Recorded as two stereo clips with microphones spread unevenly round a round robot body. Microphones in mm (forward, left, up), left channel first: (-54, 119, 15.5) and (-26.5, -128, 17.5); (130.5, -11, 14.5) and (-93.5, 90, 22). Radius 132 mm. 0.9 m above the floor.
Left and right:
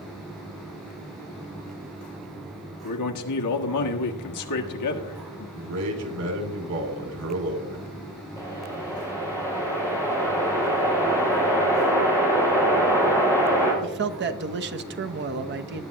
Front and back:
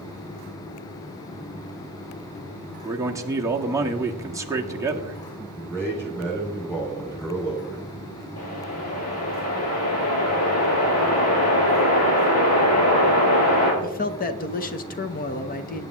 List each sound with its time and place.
2.8 s a man speaking: 75° left, 1.5 m
5.6 s a man speaking: 105° right, 2.5 m
8.4 s a whoosh: 5° right, 4 m
13.8 s a man speaking: 60° right, 0.9 m